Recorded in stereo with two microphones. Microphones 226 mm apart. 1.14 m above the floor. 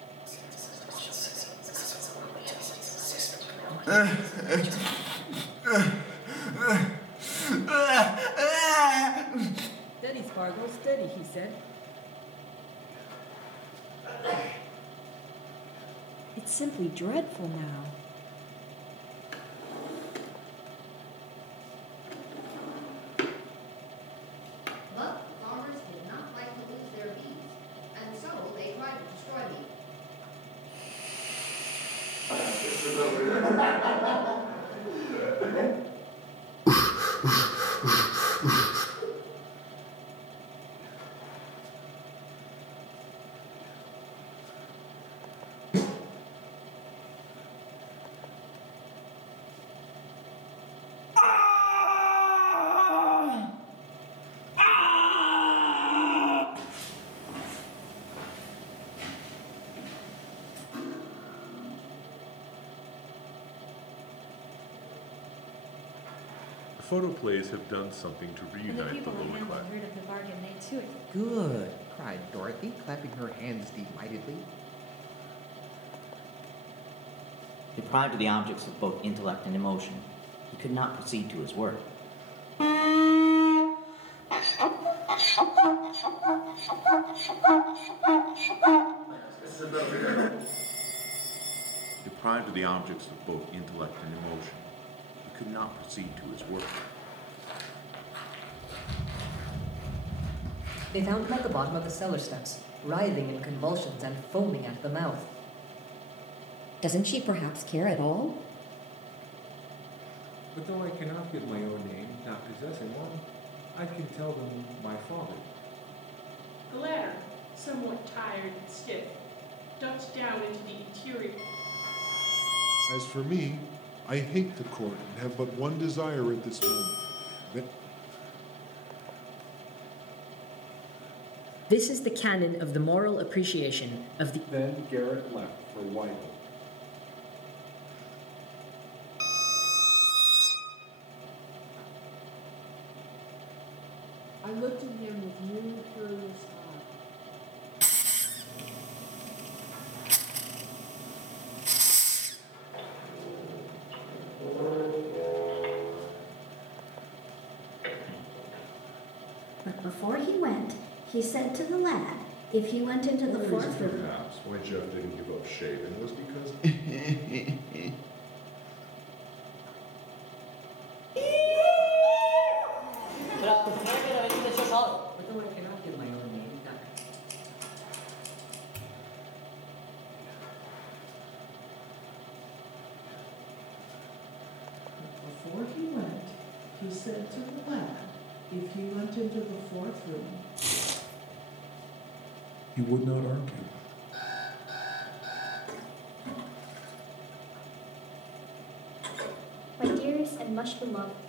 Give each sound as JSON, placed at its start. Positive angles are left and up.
{"t": 0.3, "sound": "whispering", "side_deg": -45, "distance_m": 0.7}
{"t": 3.9, "sound": "crying", "side_deg": 0, "distance_m": 1.1}
{"t": 10.0, "sound": "a man speaking", "side_deg": 60, "distance_m": 1.0}
{"t": 14.0, "sound": "a sneeze", "side_deg": 80, "distance_m": 4.5}
{"t": 16.4, "sound": "a woman speaking", "side_deg": 30, "distance_m": 0.6}
{"t": 19.3, "sound": "a drawer", "side_deg": 55, "distance_m": 1.2}
{"t": 24.9, "sound": "a woman speaking", "side_deg": 55, "distance_m": 5.0}
{"t": 30.7, "sound": "a hiss", "side_deg": 70, "distance_m": 3.0}
{"t": 32.3, "sound": "laughter", "side_deg": 15, "distance_m": 4.0}
{"t": 36.7, "sound": "breathing", "side_deg": 15, "distance_m": 1.1}
{"t": 39.0, "sound": "a whoosh", "side_deg": 65, "distance_m": 2.0}
{"t": 45.7, "sound": "a snare drum", "side_deg": 45, "distance_m": 3.5}
{"t": 51.2, "sound": "a scream", "side_deg": 35, "distance_m": 0.8}
{"t": 56.5, "sound": "footsteps", "side_deg": -5, "distance_m": 3.0}
{"t": 60.7, "sound": "cutlery clinking", "side_deg": 5, "distance_m": 4.0}
{"t": 66.8, "sound": "a man speaking", "side_deg": 80, "distance_m": 0.5}
{"t": 68.7, "sound": "a woman speaking", "side_deg": 30, "distance_m": 1.4}
{"t": 71.1, "sound": "a man speaking", "side_deg": 0, "distance_m": 0.6}
{"t": 77.8, "sound": "a man speaking", "side_deg": 30, "distance_m": 1.0}
{"t": 82.6, "sound": "a shout", "side_deg": 30, "distance_m": 0.8}
{"t": 89.1, "sound": "laughter", "side_deg": 65, "distance_m": 0.8}
{"t": 90.4, "sound": "a bell", "side_deg": 60, "distance_m": 3.5}
{"t": 92.0, "sound": "a man speaking", "side_deg": -65, "distance_m": 0.6}
{"t": 95.6, "sound": "footsteps", "side_deg": 30, "distance_m": 1.6}
{"t": 100.9, "sound": "a man speaking", "side_deg": -15, "distance_m": 1.4}
{"t": 106.8, "sound": "a woman speaking", "side_deg": 35, "distance_m": 0.8}
{"t": 110.5, "sound": "a man speaking", "side_deg": 55, "distance_m": 1.3}
{"t": 116.7, "sound": "a woman speaking", "side_deg": 60, "distance_m": 3.0}
{"t": 121.4, "sound": "a violin", "side_deg": 35, "distance_m": 1.0}
{"t": 122.9, "sound": "a man speaking", "side_deg": 0, "distance_m": 0.7}
{"t": 126.6, "sound": "a bell", "side_deg": 85, "distance_m": 3.0}
{"t": 131.7, "sound": "a man speaking", "side_deg": 65, "distance_m": 0.5}
{"t": 134.5, "sound": "a man speaking", "side_deg": -10, "distance_m": 1.9}
{"t": 139.2, "sound": "a violin", "side_deg": -15, "distance_m": 0.6}
{"t": 144.4, "sound": "a woman speaking", "side_deg": -25, "distance_m": 0.8}
{"t": 147.8, "sound": "a hiss", "side_deg": -35, "distance_m": 0.5}
{"t": 152.7, "sound": "a squeak", "side_deg": 75, "distance_m": 3.0}
{"t": 159.7, "sound": "a woman speaking", "side_deg": 50, "distance_m": 1.4}
{"t": 163.3, "sound": "a man speaking", "side_deg": 60, "distance_m": 1.7}
{"t": 166.6, "sound": "laughter", "side_deg": 5, "distance_m": 0.6}
{"t": 171.2, "sound": "a shout", "side_deg": 30, "distance_m": 1.2}
{"t": 175.2, "sound": "a man speaking", "side_deg": 85, "distance_m": 3.5}
{"t": 177.0, "sound": "scissors", "side_deg": -15, "distance_m": 2.0}
{"t": 178.7, "sound": "a pop", "side_deg": -35, "distance_m": 1.2}
{"t": 185.0, "sound": "a woman speaking", "side_deg": 80, "distance_m": 4.5}
{"t": 190.6, "sound": "tearing paper", "side_deg": -25, "distance_m": 1.1}
{"t": 192.8, "sound": "a man speaking", "side_deg": 50, "distance_m": 1.1}
{"t": 194.1, "sound": "an alarm clock", "side_deg": 20, "distance_m": 4.5}
{"t": 195.7, "sound": "a toilet flushing", "side_deg": -50, "distance_m": 1.1}
{"t": 199.8, "sound": "a woman speaking", "side_deg": 0, "distance_m": 2.0}